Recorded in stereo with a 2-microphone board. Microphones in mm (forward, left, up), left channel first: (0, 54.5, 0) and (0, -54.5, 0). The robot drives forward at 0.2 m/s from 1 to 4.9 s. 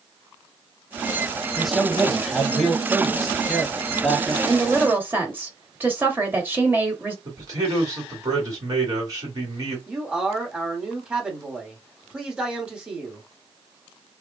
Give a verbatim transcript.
These young women have real things here, back up. In the literal sense, to suffer that she may... Res the potatoes that the bread is made of should be meal. You are our new cabin boy. Pleased I am to see you.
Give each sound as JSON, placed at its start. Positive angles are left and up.
{"t": 1.6, "sound": "a man speaking", "side_deg": 0, "distance_m": 1.3}
{"t": 4.5, "sound": "a woman speaking", "side_deg": -20, "distance_m": 1.0}
{"t": 7.2, "sound": "a man speaking", "side_deg": -35, "distance_m": 2.5}
{"t": 9.9, "sound": "a man speaking", "side_deg": -10, "distance_m": 2.0}